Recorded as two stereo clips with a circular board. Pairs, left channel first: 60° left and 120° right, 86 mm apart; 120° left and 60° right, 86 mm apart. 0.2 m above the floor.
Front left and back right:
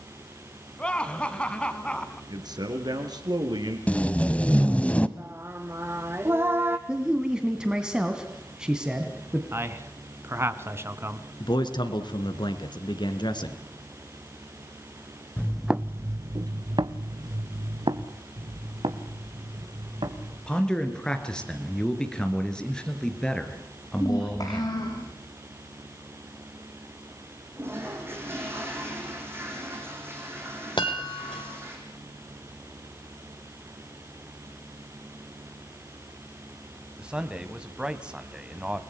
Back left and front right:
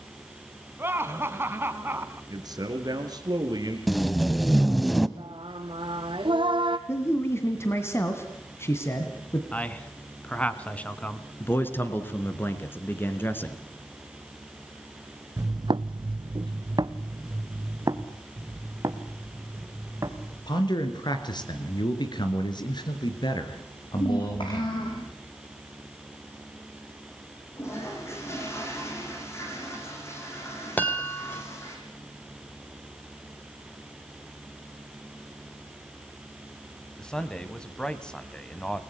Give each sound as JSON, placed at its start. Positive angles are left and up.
{"t": 0.8, "sound": "laughter", "azimuth_deg": -10, "distance_m": 2.0}
{"t": 2.3, "sound": "a man speaking", "azimuth_deg": -90, "distance_m": 4.0}
{"t": 3.9, "sound": "tape being pulled", "azimuth_deg": 30, "distance_m": 0.8}
{"t": 5.2, "sound": "singing", "azimuth_deg": -60, "distance_m": 1.4}
{"t": 6.9, "sound": "a man speaking", "azimuth_deg": 160, "distance_m": 2.0}
{"t": 9.5, "sound": "a man speaking", "azimuth_deg": -170, "distance_m": 1.9}
{"t": 11.4, "sound": "a man speaking", "azimuth_deg": 60, "distance_m": 2.5}
{"t": 15.4, "sound": "footsteps", "azimuth_deg": -10, "distance_m": 0.5}
{"t": 20.5, "sound": "a man speaking", "azimuth_deg": 140, "distance_m": 3.5}
{"t": 24.0, "sound": "a child speaking", "azimuth_deg": 100, "distance_m": 5.5}
{"t": 27.6, "sound": "a toilet flushing", "azimuth_deg": 180, "distance_m": 6.5}
{"t": 30.8, "sound": "a chime", "azimuth_deg": 50, "distance_m": 3.5}
{"t": 37.0, "sound": "a man speaking", "azimuth_deg": 180, "distance_m": 1.7}